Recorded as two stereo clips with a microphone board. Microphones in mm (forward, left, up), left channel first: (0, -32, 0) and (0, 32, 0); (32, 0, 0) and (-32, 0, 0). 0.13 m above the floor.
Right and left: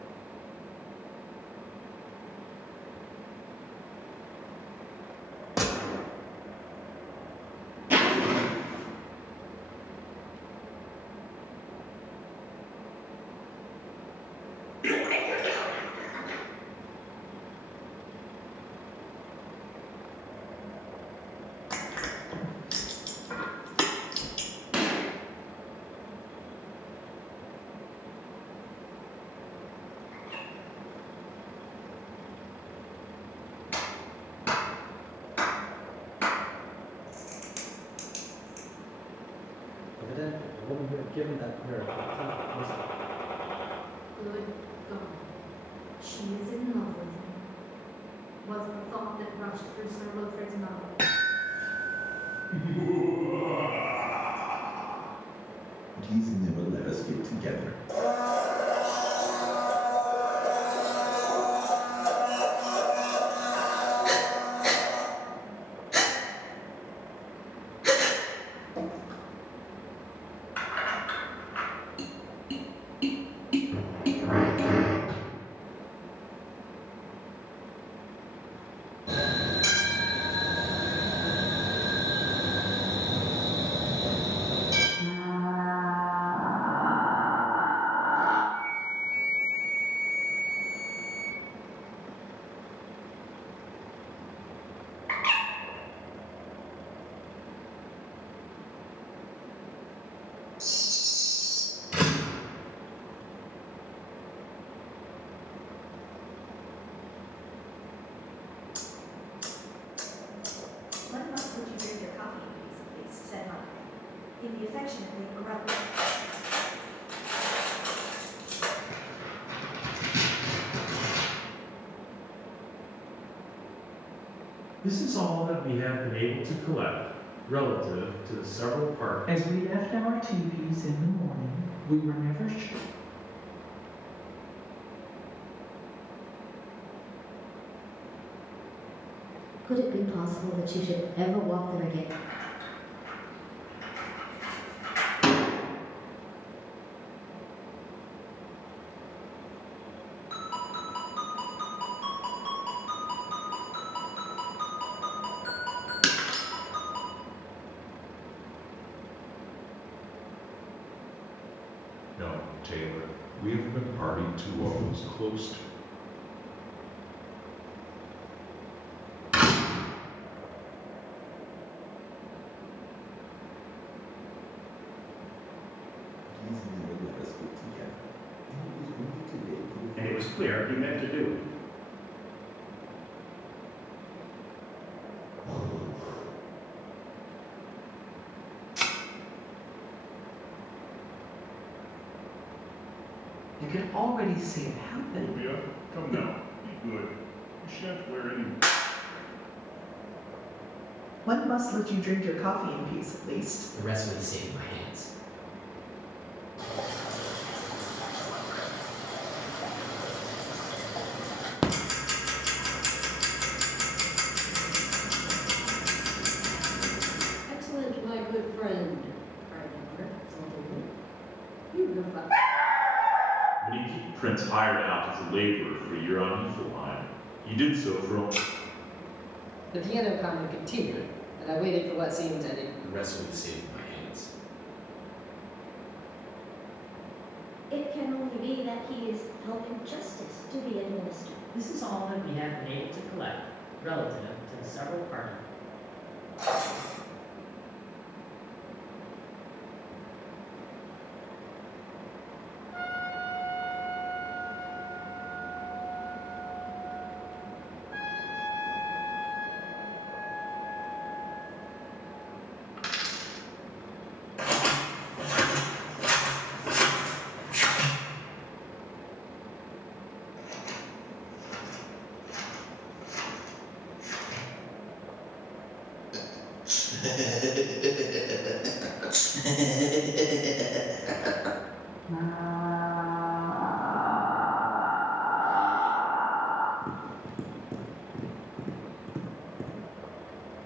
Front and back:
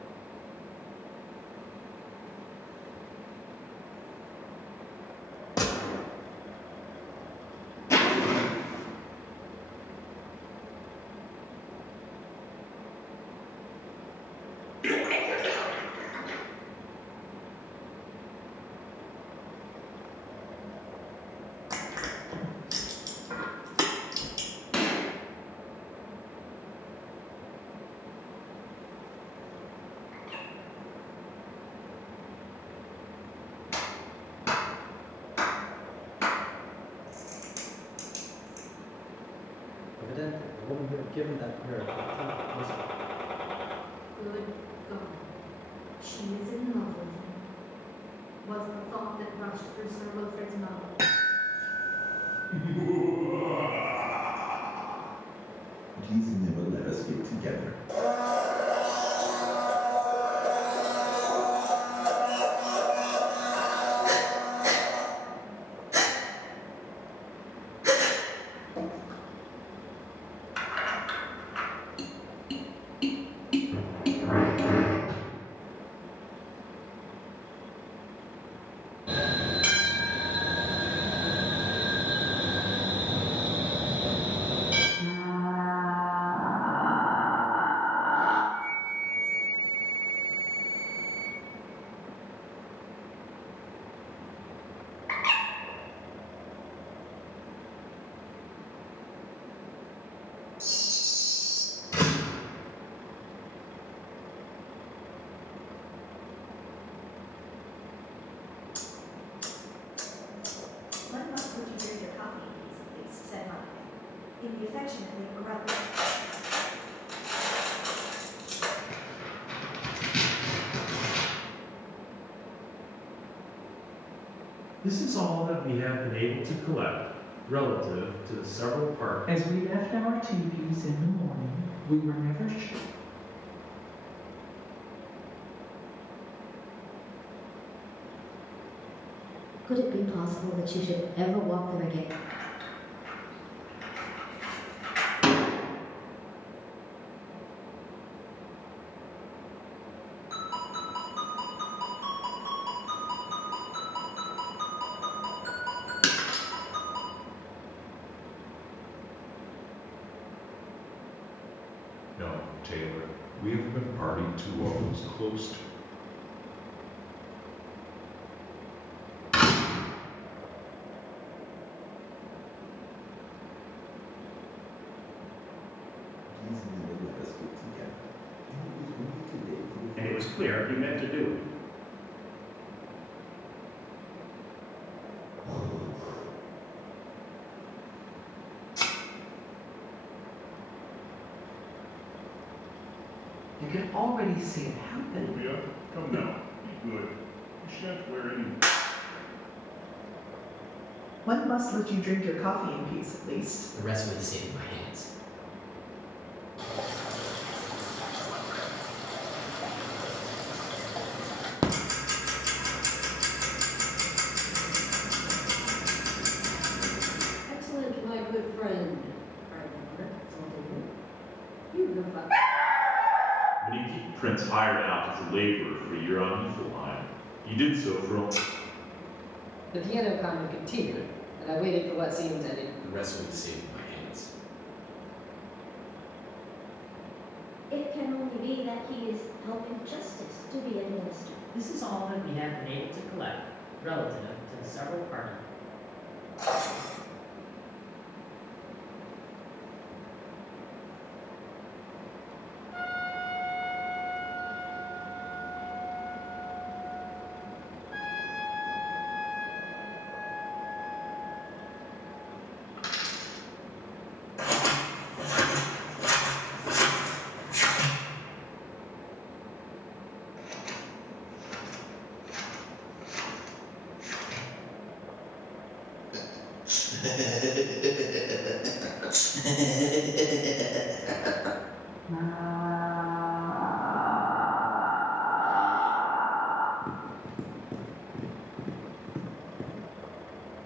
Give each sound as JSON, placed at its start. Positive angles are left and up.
{"t": 5.6, "sound": "a gunshot", "azimuth_deg": 5, "distance_m": 0.9}
{"t": 7.9, "sound": "a zipper", "azimuth_deg": 35, "distance_m": 0.8}
{"t": 14.8, "sound": "a splash", "azimuth_deg": -75, "distance_m": 1.4}
{"t": 21.7, "sound": "crushing", "azimuth_deg": -165, "distance_m": 0.7}
{"t": 24.7, "sound": "a gunshot", "azimuth_deg": 45, "distance_m": 0.6}
{"t": 30.1, "sound": "a bird", "azimuth_deg": -65, "distance_m": 1.3}
{"t": 33.7, "sound": "a clap", "azimuth_deg": -35, "distance_m": 2.0}
{"t": 37.1, "sound": "a crack", "azimuth_deg": 175, "distance_m": 1.2}
{"t": 40.0, "sound": "a man speaking", "azimuth_deg": 75, "distance_m": 1.2}
{"t": 41.8, "sound": "a gunshot", "azimuth_deg": -95, "distance_m": 0.6}
{"t": 44.2, "sound": "a woman speaking", "azimuth_deg": 40, "distance_m": 1.3}
{"t": 51.0, "sound": "a chime", "azimuth_deg": -150, "distance_m": 1.1}
{"t": 52.5, "sound": "laughter", "azimuth_deg": -140, "distance_m": 1.9}
{"t": 56.0, "sound": "a man speaking", "azimuth_deg": -155, "distance_m": 1.3}
{"t": 57.9, "sound": "a blender", "azimuth_deg": -110, "distance_m": 1.2}
{"t": 64.0, "sound": "breathing", "azimuth_deg": -175, "distance_m": 0.9}
{"t": 68.8, "sound": "dripping", "azimuth_deg": 40, "distance_m": 1.6}
{"t": 70.6, "sound": "keys jangling", "azimuth_deg": -95, "distance_m": 0.8}
{"t": 72.0, "sound": "tapping", "azimuth_deg": 110, "distance_m": 0.7}
{"t": 73.7, "sound": "a drill", "azimuth_deg": -5, "distance_m": 0.7}
{"t": 75.1, "sound": "a whoosh", "azimuth_deg": -165, "distance_m": 1.5}
{"t": 79.1, "sound": "a bell", "azimuth_deg": 110, "distance_m": 0.7}
{"t": 85.0, "sound": "frying", "azimuth_deg": 60, "distance_m": 1.1}
{"t": 88.5, "sound": "a flute", "azimuth_deg": -65, "distance_m": 0.7}
{"t": 95.1, "sound": "a bird", "azimuth_deg": -40, "distance_m": 0.9}
{"t": 100.6, "sound": "a rattle", "azimuth_deg": 130, "distance_m": 0.8}
{"t": 101.9, "sound": "a door slam", "azimuth_deg": 15, "distance_m": 2.0}
{"t": 108.8, "sound": "ticking", "azimuth_deg": 40, "distance_m": 0.7}
{"t": 111.1, "sound": "a woman speaking", "azimuth_deg": 5, "distance_m": 1.6}
{"t": 115.7, "sound": "cutlery clinking", "azimuth_deg": -75, "distance_m": 0.7}
{"t": 118.8, "sound": "tearing paper", "azimuth_deg": 70, "distance_m": 1.2}
{"t": 124.8, "sound": "a man speaking", "azimuth_deg": -150, "distance_m": 1.9}
{"t": 129.3, "sound": "a woman speaking", "azimuth_deg": -170, "distance_m": 1.9}
{"t": 132.7, "sound": "a snare drum", "azimuth_deg": -90, "distance_m": 0.8}
{"t": 139.7, "sound": "a woman speaking", "azimuth_deg": 55, "distance_m": 1.9}
{"t": 142.1, "sound": "keys jangling", "azimuth_deg": -75, "distance_m": 1.5}
{"t": 145.2, "sound": "a door slam", "azimuth_deg": -145, "distance_m": 0.9}
{"t": 150.3, "sound": "a ringtone", "azimuth_deg": -155, "distance_m": 1.6}
{"t": 156.0, "sound": "breaking glass", "azimuth_deg": -10, "distance_m": 0.9}
{"t": 162.2, "sound": "a man speaking", "azimuth_deg": 40, "distance_m": 1.2}
{"t": 164.6, "sound": "a thud", "azimuth_deg": -85, "distance_m": 0.6}
{"t": 169.3, "sound": "a door slam", "azimuth_deg": 50, "distance_m": 0.8}
{"t": 176.3, "sound": "a man speaking", "azimuth_deg": -175, "distance_m": 1.7}
{"t": 180.0, "sound": "a man speaking", "azimuth_deg": -85, "distance_m": 1.5}
{"t": 185.4, "sound": "breathing", "azimuth_deg": 170, "distance_m": 1.1}
{"t": 188.8, "sound": "a thud", "azimuth_deg": 5, "distance_m": 0.6}
{"t": 193.6, "sound": "a woman speaking", "azimuth_deg": -160, "distance_m": 1.2}
{"t": 195.2, "sound": "a man speaking", "azimuth_deg": -155, "distance_m": 1.3}
{"t": 198.6, "sound": "a clap", "azimuth_deg": -135, "distance_m": 1.7}
{"t": 201.3, "sound": "a woman speaking", "azimuth_deg": -20, "distance_m": 1.1}
{"t": 203.8, "sound": "a man speaking", "azimuth_deg": -70, "distance_m": 1.6}
{"t": 206.6, "sound": "dripping", "azimuth_deg": -80, "distance_m": 0.9}
{"t": 211.6, "sound": "ticking", "azimuth_deg": 175, "distance_m": 0.7}
{"t": 217.5, "sound": "a woman speaking", "azimuth_deg": 10, "distance_m": 1.3}
{"t": 222.3, "sound": "a dog barking", "azimuth_deg": -90, "distance_m": 1.1}
{"t": 223.6, "sound": "a man speaking", "azimuth_deg": -15, "distance_m": 1.9}
{"t": 228.3, "sound": "a thud", "azimuth_deg": -20, "distance_m": 0.6}
{"t": 229.7, "sound": "a man speaking", "azimuth_deg": 10, "distance_m": 1.1}
{"t": 232.8, "sound": "a man speaking", "azimuth_deg": -20, "distance_m": 2.0}
{"t": 237.7, "sound": "a woman speaking", "azimuth_deg": 15, "distance_m": 1.9}
{"t": 241.5, "sound": "a man speaking", "azimuth_deg": -35, "distance_m": 1.5}
{"t": 246.4, "sound": "a drawer", "azimuth_deg": 30, "distance_m": 2.0}
{"t": 252.7, "sound": "a trumpet", "azimuth_deg": -95, "distance_m": 0.8}
{"t": 257.9, "sound": "a trumpet", "azimuth_deg": 95, "distance_m": 0.5}
{"t": 262.8, "sound": "a dropped coin", "azimuth_deg": -5, "distance_m": 0.8}
{"t": 264.4, "sound": "scissors", "azimuth_deg": -20, "distance_m": 1.1}
{"t": 270.4, "sound": "scissors", "azimuth_deg": -100, "distance_m": 0.7}
{"t": 276.1, "sound": "laughter", "azimuth_deg": 165, "distance_m": 1.8}
{"t": 278.6, "sound": "laughter", "azimuth_deg": -15, "distance_m": 1.5}
{"t": 282.1, "sound": "frying", "azimuth_deg": -55, "distance_m": 1.5}
{"t": 286.8, "sound": "tapping", "azimuth_deg": 115, "distance_m": 0.6}